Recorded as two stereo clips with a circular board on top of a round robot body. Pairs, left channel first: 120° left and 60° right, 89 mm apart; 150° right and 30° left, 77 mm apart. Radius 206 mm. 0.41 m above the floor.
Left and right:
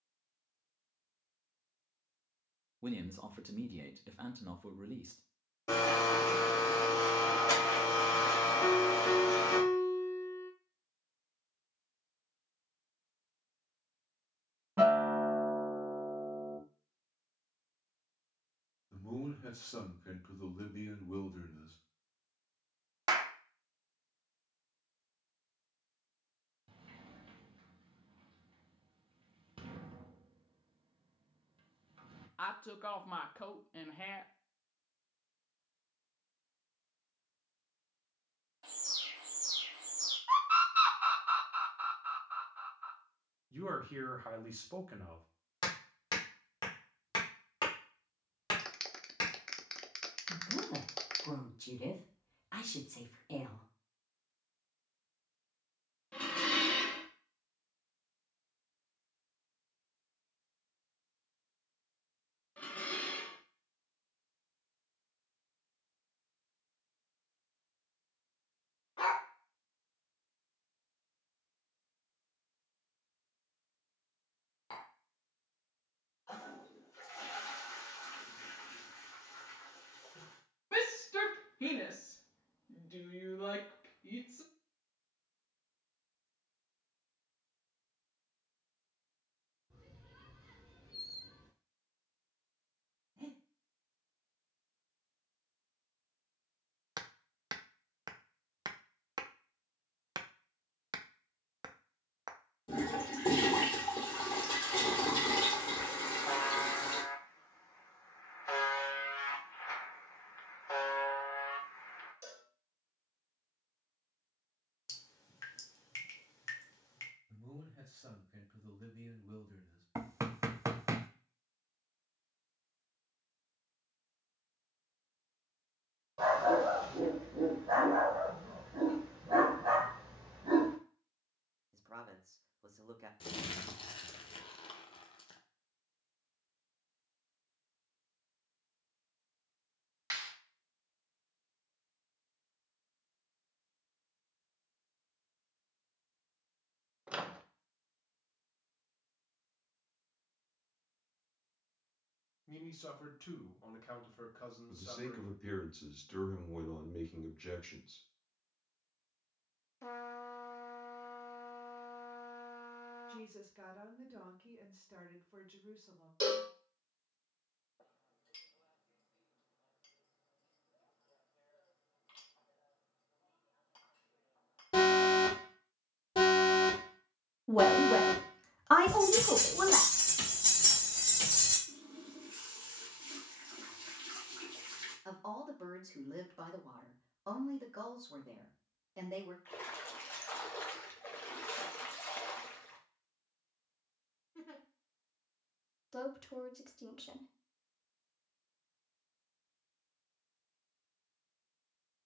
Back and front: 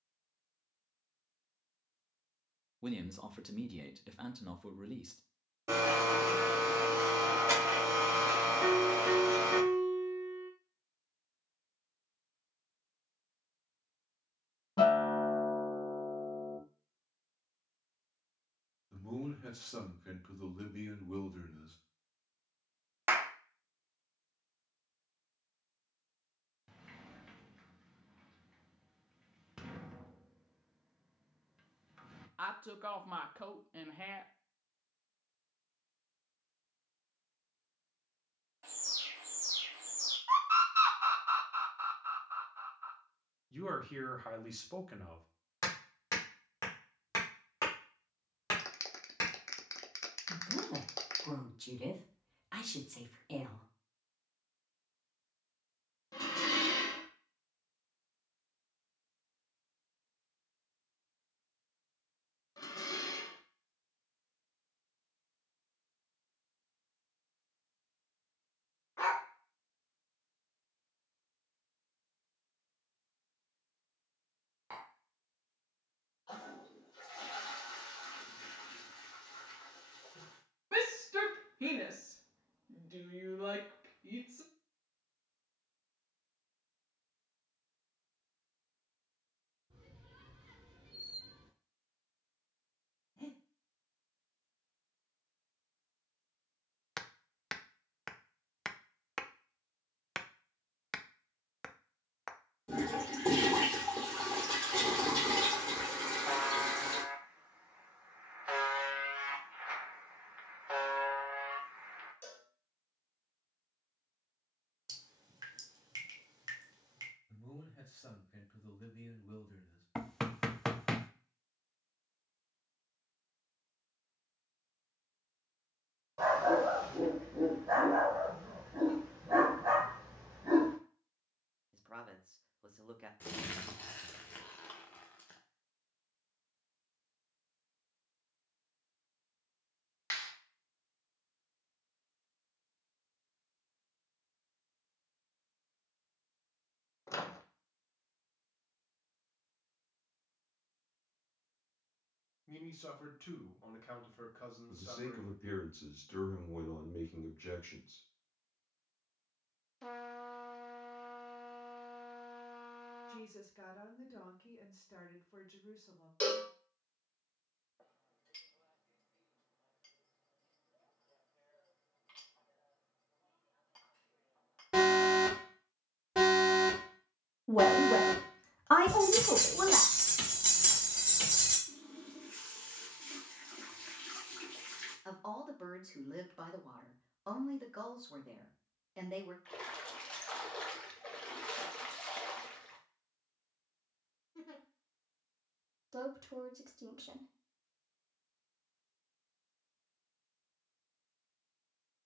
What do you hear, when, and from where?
2.8 s a man speaking: 40° right, 0.7 m
5.7 s a blender: 75° left, 1.2 m
8.6 s a piano: 90° left, 0.8 m
14.8 s a guitar: 130° right, 0.6 m
18.9 s a man speaking: 110° left, 1.6 m
23.1 s a clap: 30° right, 0.8 m
26.7 s a sliding door: 55° right, 0.5 m
32.4 s a woman speaking: 70° left, 0.7 m
38.6 s an alarm: 25° right, 1.2 m
40.3 s a scream: 5° right, 0.8 m
43.5 s a man speaking: 60° right, 1.2 m
45.6 s hammering: 160° left, 1.2 m
48.6 s a clap: 160° right, 0.7 m
50.3 s a woman speaking: 115° left, 1.6 m
56.1 s dishes clattering: 165° right, 0.9 m
62.6 s dishes clattering: 170° right, 0.6 m
69.0 s a dog barking: 155° left, 0.7 m
74.7 s tapping: 90° left, 1.0 m
76.3 s a toilet flushing: straight behind, 0.6 m
80.7 s a shout: 80° left, 1.7 m
89.7 s a squeak: 5° left, 0.6 m
93.2 s breathing: 105° right, 1.6 m
97.0 s hammering: 65° right, 0.6 m
102.7 s a toilet flushing: 135° left, 1.9 m
106.2 s a buzzer: 95° left, 1.3 m
112.2 s a cowbell: 100° right, 1.7 m
114.9 s dripping: 65° left, 0.8 m
117.3 s a man speaking: 95° right, 2 m
120.0 s knocking: 70° right, 0.6 m
126.2 s a dog barking: 25° right, 0.9 m
131.7 s a man speaking: 40° right, 0.8 m
133.2 s crumpling: 140° left, 0.5 m
140.1 s a clap: 105° right, 1.9 m
147.1 s a microwave: 130° right, 0.6 m
152.5 s a man speaking: 160° left, 1.6 m
154.7 s a man speaking: 170° right, 1.5 m
159.8 s a trumpet: 130° left, 0.6 m
163.1 s a woman speaking: 120° right, 1.5 m
166.2 s a cowbell: 80° right, 1.6 m
167.8 s a clink: 130° left, 1.5 m
174.7 s an alarm: 110° left, 1.4 m
177.5 s a woman speaking: 170° right, 1.3 m
178.9 s a bell: 40° right, 1.9 m
181.7 s a running tap: 80° right, 1.5 m
185.1 s a woman speaking: 45° right, 1.6 m
189.4 s a splash: 150° left, 1.0 m
194.3 s a giggle: 175° right, 1.1 m
195.9 s a woman speaking: 35° left, 1.1 m